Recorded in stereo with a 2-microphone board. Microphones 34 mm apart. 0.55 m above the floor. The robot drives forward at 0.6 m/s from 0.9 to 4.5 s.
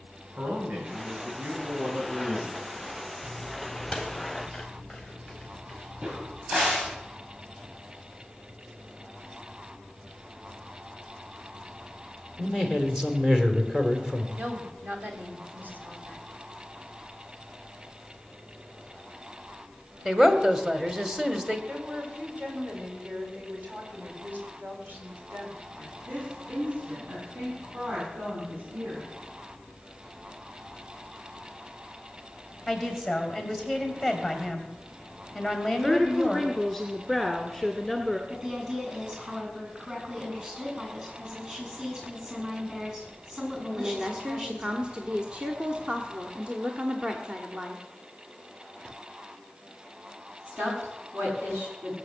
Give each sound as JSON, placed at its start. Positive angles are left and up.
{"t": 0.4, "sound": "a man speaking", "side_deg": -55, "distance_m": 3.5}
{"t": 3.2, "sound": "footsteps", "side_deg": 20, "distance_m": 2.0}
{"t": 6.0, "sound": "a crack", "side_deg": -35, "distance_m": 7.5}
{"t": 12.4, "sound": "a man speaking", "side_deg": -20, "distance_m": 2.5}
{"t": 14.4, "sound": "a woman speaking", "side_deg": -60, "distance_m": 2.5}
{"t": 20.1, "sound": "a woman speaking", "side_deg": -25, "distance_m": 1.6}
{"t": 21.7, "sound": "a woman speaking", "side_deg": -50, "distance_m": 3.5}
{"t": 25.8, "sound": "a woman speaking", "side_deg": -60, "distance_m": 5.0}
{"t": 32.7, "sound": "a woman speaking", "side_deg": 0, "distance_m": 3.0}
{"t": 35.8, "sound": "a woman speaking", "side_deg": -5, "distance_m": 1.5}
{"t": 38.3, "sound": "a woman speaking", "side_deg": -25, "distance_m": 6.5}
{"t": 43.8, "sound": "a woman speaking", "side_deg": -30, "distance_m": 1.4}
{"t": 50.5, "sound": "a woman speaking", "side_deg": -70, "distance_m": 6.5}